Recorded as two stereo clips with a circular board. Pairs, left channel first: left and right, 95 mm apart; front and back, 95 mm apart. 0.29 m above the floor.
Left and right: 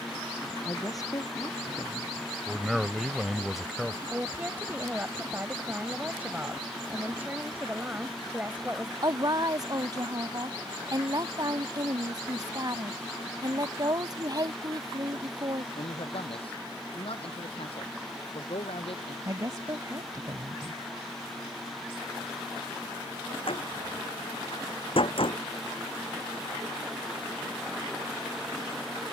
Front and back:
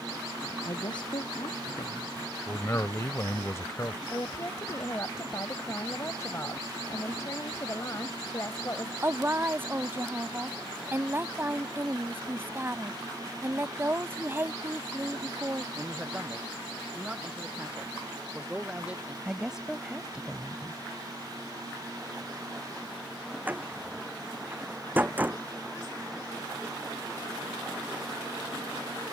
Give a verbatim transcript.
I just spoke yesterday. Ordinarily, Lane was a coward. I appeared to be interrupted by the crying of Archibald, and then turning to the lamp to ask what was... Arise, O Jehovah, and let thine enemies be scattered, and let those who hate thee flee before thee. When you have done this, do not enter the temple, but go round it and... I guess we'll have to go round it.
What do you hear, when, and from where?
0.7 s a woman speaking: 40° left
2.5 s a man speaking: 10° right
4.1 s a woman speaking: 30° right
9.0 s a woman speaking: 120° right
15.8 s a man speaking: 100° left
19.2 s a woman speaking: 100° right
23.5 s a door slam: 110° left